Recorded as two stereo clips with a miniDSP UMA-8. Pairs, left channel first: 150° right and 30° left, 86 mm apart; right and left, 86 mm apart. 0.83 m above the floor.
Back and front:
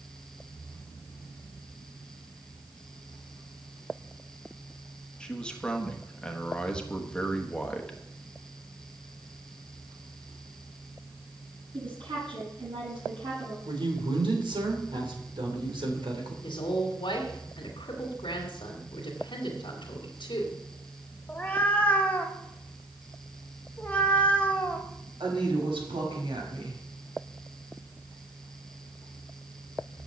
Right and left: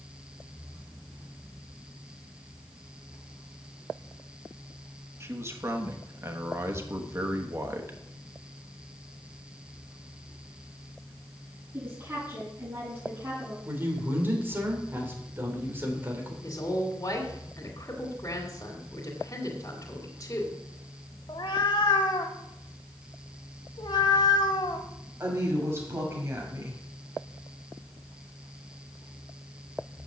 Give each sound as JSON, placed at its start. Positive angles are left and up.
{"t": 5.2, "sound": "a man speaking", "azimuth_deg": 135, "distance_m": 1.2}
{"t": 11.7, "sound": "a woman speaking", "azimuth_deg": 30, "distance_m": 6.5}
{"t": 13.7, "sound": "a man speaking", "azimuth_deg": 25, "distance_m": 3.0}
{"t": 16.4, "sound": "a woman speaking", "azimuth_deg": -145, "distance_m": 2.0}
{"t": 21.3, "sound": "a cat meowing", "azimuth_deg": -80, "distance_m": 1.0}
{"t": 25.2, "sound": "a woman speaking", "azimuth_deg": 30, "distance_m": 5.0}